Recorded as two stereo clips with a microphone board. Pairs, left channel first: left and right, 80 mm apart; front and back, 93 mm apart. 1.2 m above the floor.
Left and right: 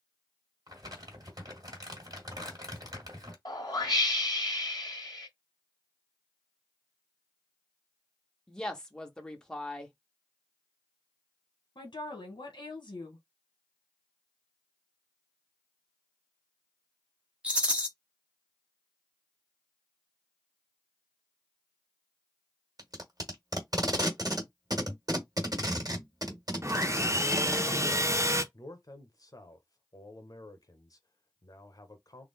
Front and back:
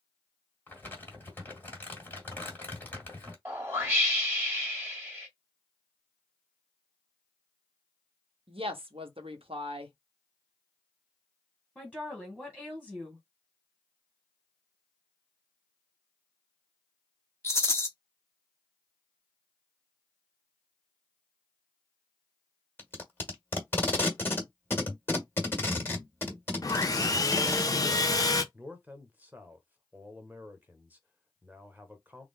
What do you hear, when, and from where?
0.7 s crumpling: 65° right, 1.5 m
3.5 s a whoosh: 115° left, 1.7 m
8.5 s a woman speaking: 170° left, 1.0 m
11.8 s a woman speaking: 100° left, 1.0 m
17.4 s a rattle: 25° right, 0.8 m
22.8 s tape being pulled: 65° right, 1.4 m
26.6 s sawing: 45° right, 0.5 m
28.5 s a man speaking: 110° left, 0.9 m